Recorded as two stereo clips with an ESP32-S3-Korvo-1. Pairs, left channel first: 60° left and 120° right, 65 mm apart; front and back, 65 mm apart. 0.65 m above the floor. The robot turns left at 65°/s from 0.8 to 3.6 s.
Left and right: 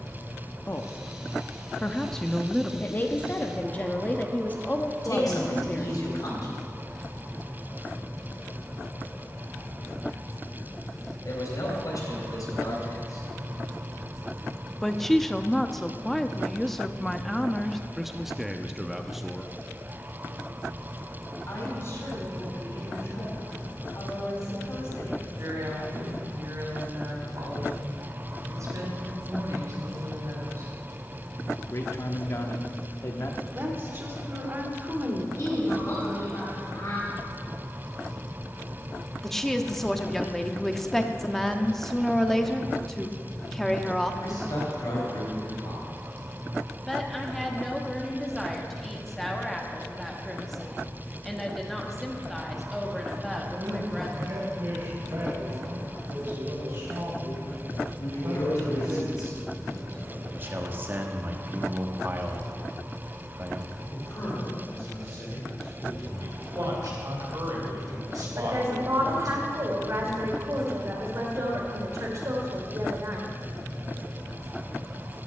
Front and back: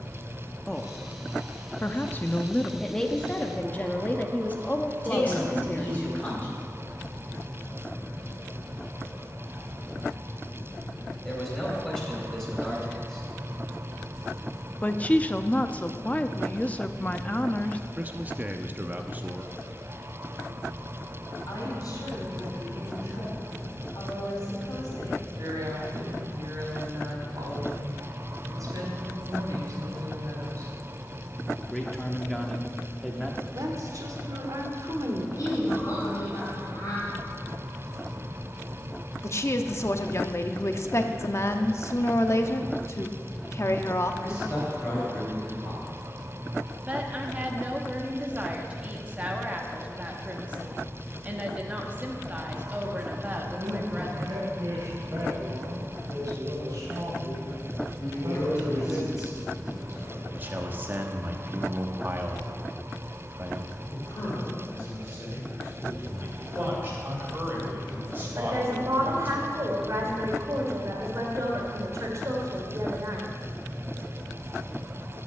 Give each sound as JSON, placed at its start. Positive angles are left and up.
{"t": 0.7, "sound": "a woman speaking", "azimuth_deg": 75, "distance_m": 0.7}
{"t": 2.8, "sound": "a woman speaking", "azimuth_deg": 80, "distance_m": 0.8}
{"t": 5.0, "sound": "a man speaking", "azimuth_deg": 65, "distance_m": 3.5}
{"t": 11.2, "sound": "a man speaking", "azimuth_deg": 80, "distance_m": 3.5}
{"t": 14.8, "sound": "a woman speaking", "azimuth_deg": -20, "distance_m": 0.5}
{"t": 18.0, "sound": "a man speaking", "azimuth_deg": 160, "distance_m": 0.7}
{"t": 21.5, "sound": "a woman speaking", "azimuth_deg": 20, "distance_m": 4.5}
{"t": 25.4, "sound": "a woman speaking", "azimuth_deg": -150, "distance_m": 4.0}
{"t": 31.6, "sound": "a man speaking", "azimuth_deg": 85, "distance_m": 1.1}
{"t": 33.5, "sound": "a woman speaking", "azimuth_deg": -170, "distance_m": 1.9}
{"t": 35.4, "sound": "a woman speaking", "azimuth_deg": 25, "distance_m": 3.0}
{"t": 39.2, "sound": "a woman speaking", "azimuth_deg": -25, "distance_m": 0.8}
{"t": 44.2, "sound": "a man speaking", "azimuth_deg": 45, "distance_m": 4.5}
{"t": 46.9, "sound": "a woman speaking", "azimuth_deg": 145, "distance_m": 1.1}
{"t": 53.6, "sound": "a man speaking", "azimuth_deg": -140, "distance_m": 3.5}
{"t": 58.0, "sound": "a man speaking", "azimuth_deg": 40, "distance_m": 4.5}
{"t": 60.3, "sound": "a man speaking", "azimuth_deg": -145, "distance_m": 1.2}
{"t": 63.9, "sound": "a man speaking", "azimuth_deg": 50, "distance_m": 3.0}
{"t": 66.2, "sound": "a man speaking", "azimuth_deg": -120, "distance_m": 3.5}
{"t": 68.4, "sound": "a woman speaking", "azimuth_deg": -145, "distance_m": 2.5}